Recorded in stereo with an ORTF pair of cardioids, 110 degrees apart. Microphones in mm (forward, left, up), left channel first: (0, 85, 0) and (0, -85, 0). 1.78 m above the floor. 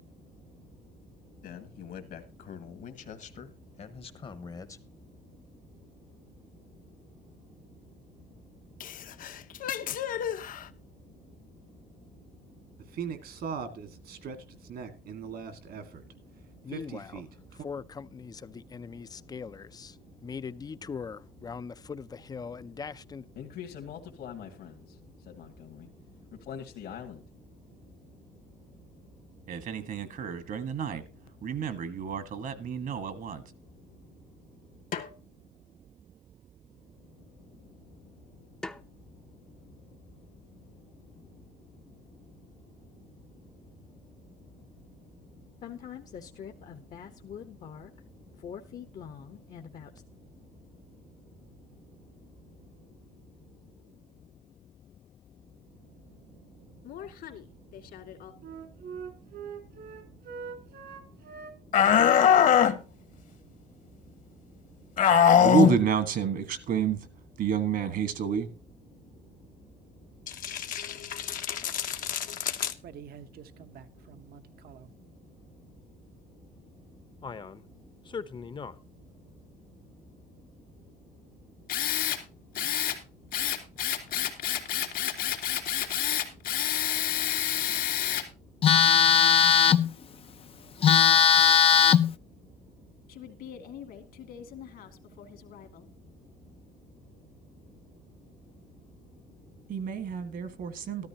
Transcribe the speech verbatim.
Then he went back to Colonel Winchester and his comrades. The Phoenix sobbed as it stretched its neck in the last effort. Fifty Meanwhile, feet. Four companies of the enemy's scalers made a detour round the foot of the hill and dashed in. Increase and multiply, my friends, said Montgomery. Replenish the island. If anything occurs during the night, remember you are to let me know at once. Sometimes a strip of basswood bark, four feet long and about more honey, they shouted all. Ah! Oh! We'll denounce him, exclaimed the young man hastily. Freddie has just come back from Monte Carlo. Ion, certainly not. She would be at any rate two days in the house before his arrival. He may have therefore symbol.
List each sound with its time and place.
1.4 s a man speaking: 65° left, 2.5 m; by 4.8 s 20° left, 1.1 m
8.8 s a sneeze: 55° left, 1.0 m
12.8 s a man speaking: 65° right, 1.8 m
16.6 s a man speaking: 25° left, 0.5 m
23.4 s a man speaking: 70° left, 2 m
29.5 s a man speaking: 55° right, 1.4 m
34.9 s a snare drum: 55° left, 1.5 m
38.6 s a snare drum: 5° left, 0.7 m
45.6 s a woman speaking: 45° left, 1.0 m
56.8 s a woman speaking: 65° left, 2.5 m
58.4 s a flute: 70° right, 2 m
61.7 s a shout: 55° left, 1.5 m
65.4 s a man speaking: 60° right, 1.6 m
70.3 s frying: 60° left, 1.0 m
72.8 s a man speaking: 65° right, 1.0 m
77.2 s a man speaking: 30° left, 0.9 m
81.7 s a drill: 65° left, 2.5 m
88.6 s a phone buzzing: 35° left, 0.5 m
93.1 s a woman speaking: 70° left, 2.5 m
99.7 s a woman speaking: 60° right, 1.7 m